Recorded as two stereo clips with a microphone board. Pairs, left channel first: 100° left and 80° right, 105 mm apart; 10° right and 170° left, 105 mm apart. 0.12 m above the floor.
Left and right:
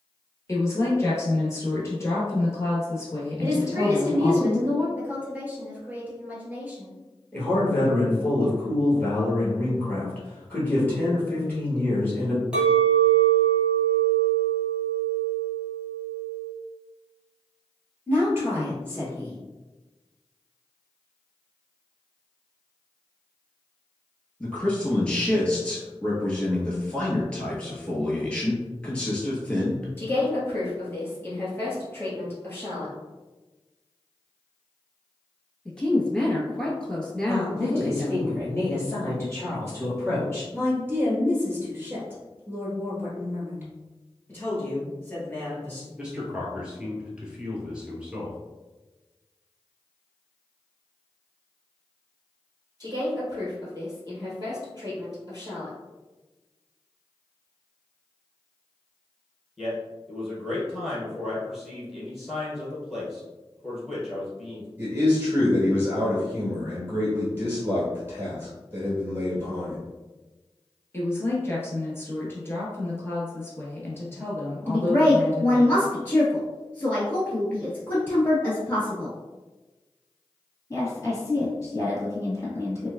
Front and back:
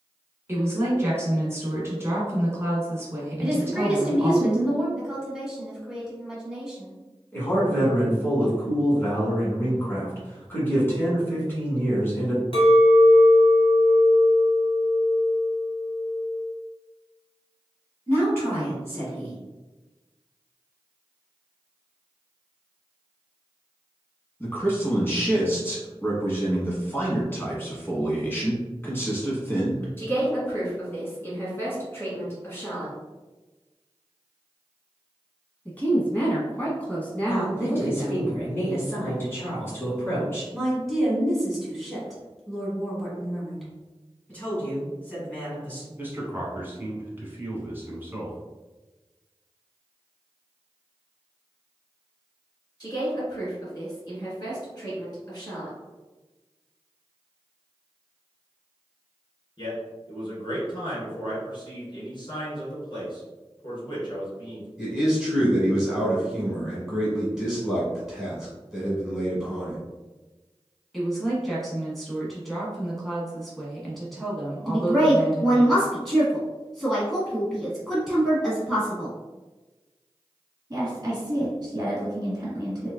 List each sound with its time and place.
0.5 s a woman speaking: 125° left, 1.2 m
3.4 s a woman speaking: 110° right, 1.2 m
5.0 s a woman speaking: 115° right, 1.3 m
7.3 s a man speaking: 40° left, 1.6 m
12.5 s a clink: 5° right, 1.4 m
18.1 s a woman speaking: 50° right, 1.7 m
24.4 s a man speaking: 30° left, 1.2 m
30.0 s a woman speaking: 45° left, 1.6 m
35.6 s a woman speaking: 35° left, 1.1 m
37.3 s a woman speaking: 40° left, 1.7 m
40.5 s a woman speaking: 100° right, 1.3 m
44.3 s a man speaking: 50° left, 1.7 m
46.0 s a man speaking: 150° right, 1.1 m
52.8 s a woman speaking: 45° right, 1.8 m
59.6 s a man speaking: 5° left, 1.7 m
64.8 s a man speaking: 105° right, 1.4 m
70.9 s a woman speaking: 75° left, 1.1 m
74.7 s a woman speaking: 75° left, 1.1 m
80.7 s a woman speaking: 130° left, 1.5 m